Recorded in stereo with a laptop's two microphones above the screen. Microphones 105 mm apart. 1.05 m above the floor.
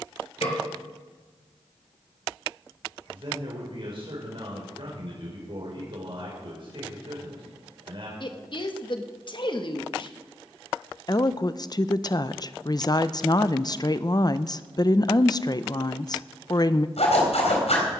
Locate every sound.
0.4 s a snare drum: 75° left (ahead or behind), 6 m
3.1 s a man speaking: 55° right (ahead or behind), 5 m
8.2 s a woman speaking: 50° left (ahead or behind), 1.3 m
11.1 s a woman speaking: 40° left (ahead or behind), 0.6 m
17.0 s a zipper: 90° left, 4 m